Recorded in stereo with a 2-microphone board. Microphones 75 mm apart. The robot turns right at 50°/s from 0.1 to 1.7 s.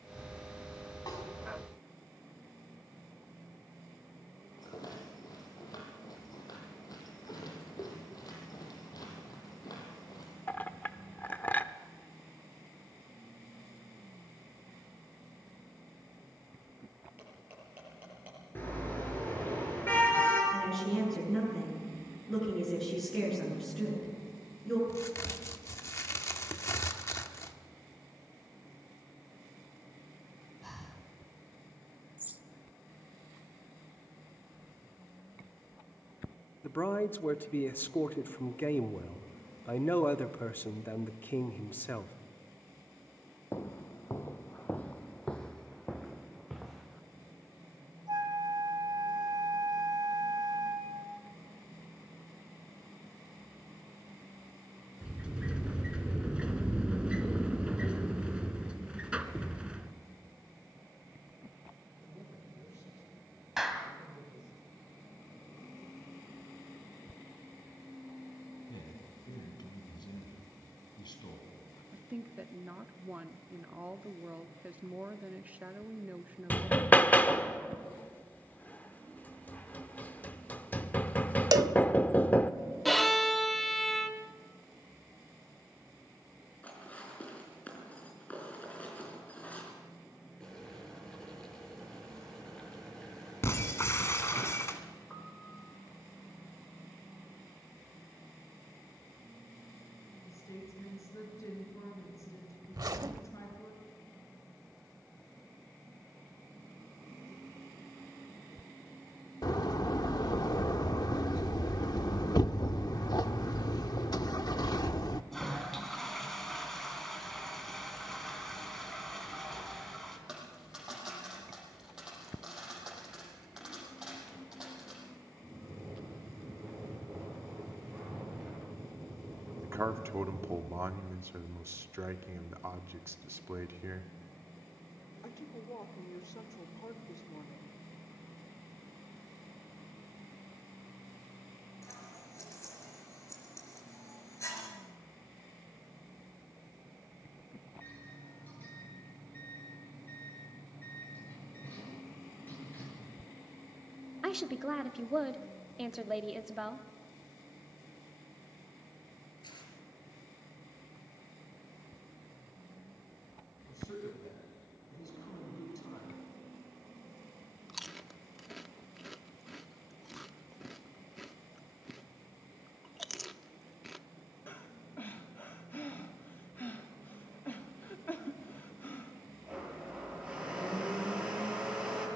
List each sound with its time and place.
1.1 s a snare drum: 60° left (ahead or behind), 5.5 m; by 1.2 s 50° left (ahead or behind), 5.5 m
4.6 s a rattle: 55° left (ahead or behind), 5 m
10.5 s a clink: 20° left (ahead or behind), 0.7 m
17.2 s cutlery clinking: 20° right (ahead or behind), 8 m
18.6 s a car horn: 30° left (ahead or behind), 5 m
20.5 s a woman speaking: 5° left (ahead or behind), 8.5 m
24.9 s a crack: 40° left (ahead or behind), 1.2 m
30.6 s breathing: centre (ahead or behind), 1.9 m
32.2 s a bird: 25° right (ahead or behind), 0.5 m
36.6 s a man speaking: 25° left (ahead or behind), 0.8 m
43.5 s footsteps: 30° left (ahead or behind), 0.8 m; by 47.0 s centre (ahead or behind), 1.8 m
48.1 s a flute: 60° right (ahead or behind), 4.5 m
55.0 s a sliding door: 15° right (ahead or behind), 1.3 m
62.0 s a man speaking: 20° right (ahead or behind), 8.5 m
63.6 s a clap: 5° right (ahead or behind), 2.5 m
68.7 s a man speaking: 75° left (ahead or behind), 4 m
71.9 s a woman speaking: 20° right (ahead or behind), 0.6 m
76.5 s hammering: 20° left (ahead or behind), 0.6 m
81.5 s a cowbell: 55° right (ahead or behind), 0.7 m
82.8 s a violin: centre (ahead or behind), 1.0 m
86.6 s dishes clattering: 20° left (ahead or behind), 5 m
90.4 s boiling: 10° left (ahead or behind), 9.5 m
93.4 s breaking glass: 40° left (ahead or behind), 1.6 m
95.1 s a piano: 5° left (ahead or behind), 2.5 m
100.2 s a woman speaking: 45° left (ahead or behind), 7 m
102.7 s a zipper: 55° right (ahead or behind), 0.9 m
109.4 s a door slam: 60° left (ahead or behind), 0.7 m
115.3 s a toilet flushing: 5° left (ahead or behind), 3.5 m
120.3 s a dropped coin: 5° right (ahead or behind), 6.5 m
125.4 s snoring: 15° right (ahead or behind), 9.5 m
129.6 s a man speaking: 35° right (ahead or behind), 1.0 m
135.2 s a woman speaking: 50° left (ahead or behind), 1.2 m
141.8 s scissors: 40° left (ahead or behind), 4.5 m
147.7 s a microwave: 25° left (ahead or behind), 9 m
154.2 s a woman speaking: 5° right (ahead or behind), 0.7 m
159.4 s tearing paper: 85° left, 3.5 m
163.7 s a man speaking: 50° left (ahead or behind), 6 m
167.7 s chewing: centre (ahead or behind), 0.6 m
174.5 s breathing: 25° left (ahead or behind), 1.3 m
179.5 s a blender: 10° right (ahead or behind), 10 m